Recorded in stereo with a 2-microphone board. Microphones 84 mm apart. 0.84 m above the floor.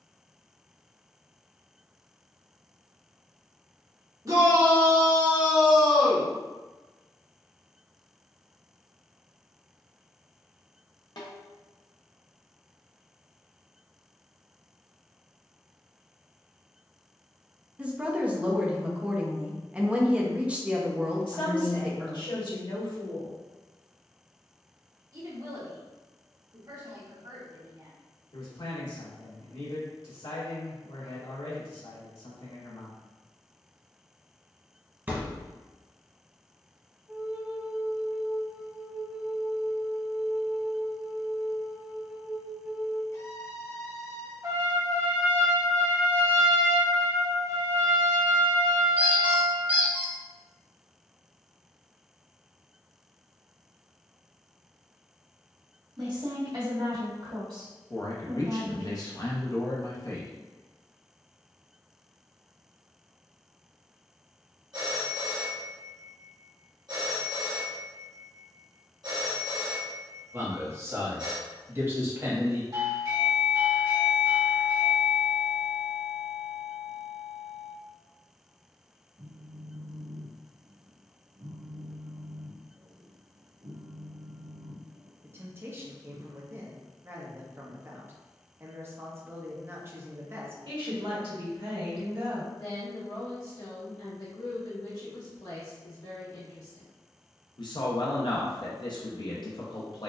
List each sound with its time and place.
4.2 s a shout: 40° right (ahead or behind), 1.3 m; by 6.3 s 10° left (ahead or behind), 1.2 m
11.2 s a snare drum: 55° left (ahead or behind), 0.7 m
17.8 s a woman speaking: 15° right (ahead or behind), 0.6 m
21.3 s a woman speaking: 65° left (ahead or behind), 1.2 m
25.1 s a woman speaking: 50° right (ahead or behind), 1.5 m
28.3 s a man speaking: 80° left, 1.7 m
35.1 s a thud: 20° right (ahead or behind), 0.7 m
37.1 s a flute: 20° right (ahead or behind), 1.1 m
43.1 s a violin: 35° left (ahead or behind), 0.7 m
44.4 s a trumpet: 50° right (ahead or behind), 1.1 m
49.0 s a squeak: 15° right (ahead or behind), 1.0 m
56.0 s a woman speaking: 65° right (ahead or behind), 1.5 m
57.9 s a man speaking: 45° left (ahead or behind), 1.0 m
64.7 s a phone ringing: 50° right (ahead or behind), 1.0 m
70.3 s a man speaking: 30° right (ahead or behind), 1.3 m
72.7 s a doorbell: 55° right (ahead or behind), 1.8 m
79.2 s a phone buzzing: 80° right, 0.5 m
85.2 s a man speaking: 30° right (ahead or behind), 0.7 m
90.7 s a woman speaking: 75° right (ahead or behind), 1.5 m
92.5 s a woman speaking: 70° left (ahead or behind), 2.0 m
97.6 s a man speaking: 60° left (ahead or behind), 0.6 m